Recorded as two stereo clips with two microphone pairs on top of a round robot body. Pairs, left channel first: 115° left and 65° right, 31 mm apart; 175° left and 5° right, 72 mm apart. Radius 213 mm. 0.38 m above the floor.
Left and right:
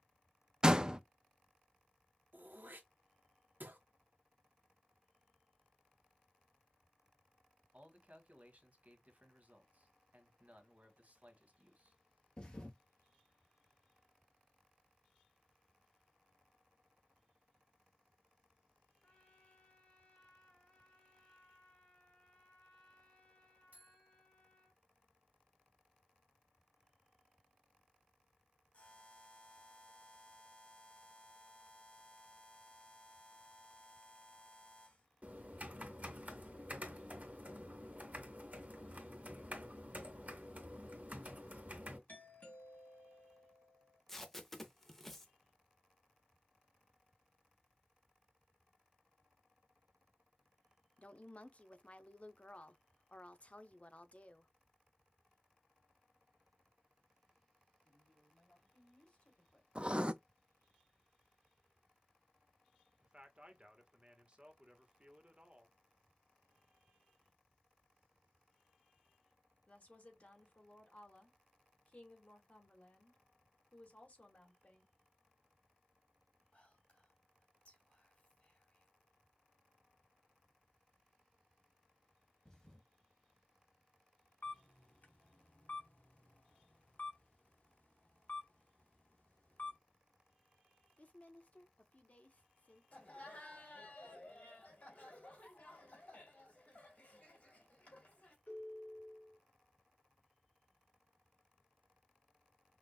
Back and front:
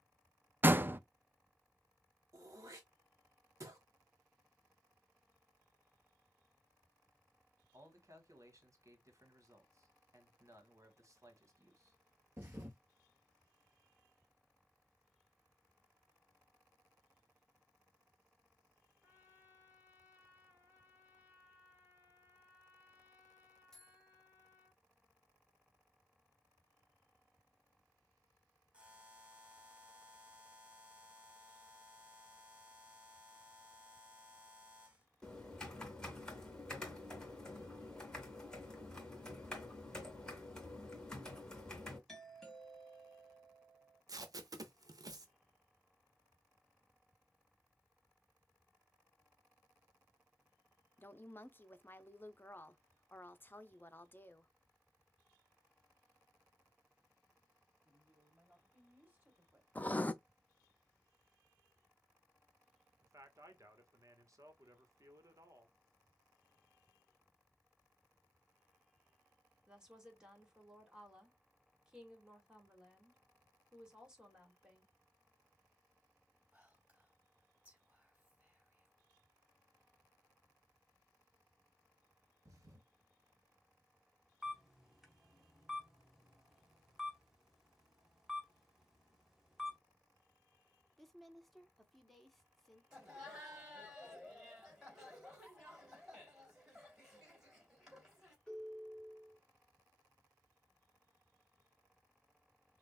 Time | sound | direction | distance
0.6 | a door slam | 40° right | 0.7 m
2.3 | throat clearing | 55° right | 1.2 m
7.7 | a man speaking | 45° right | 1.8 m
12.4 | a thud | 55° left | 1.2 m
19.0 | a trumpet | 60° left | 2.5 m
23.7 | a buzzer | 100° right | 1.4 m
28.7 | a buzzer | 70° left | 1.7 m
35.2 | typing on a keyboard | 105° right | 1.7 m
42.1 | a doorbell | 95° left | 4 m
44.1 | tape being pulled | 30° left | 0.8 m
51.0 | a woman speaking | 130° left | 0.9 m
57.9 | a woman speaking | 65° left | 3 m
59.8 | writing | 120° right | 0.6 m
63.0 | a man speaking | 30° right | 1.5 m
69.7 | a woman speaking | 75° left | 2.5 m
76.5 | whispering | 65° left | 3.5 m
82.5 | a thud | 40° left | 1.8 m
84.4 | a camera shutter | 80° left | 1.8 m
91.0 | a woman speaking | 90° left | 1.5 m
92.9 | laughter | 80° left | 3.5 m
98.5 | a ringtone | 100° left | 2.5 m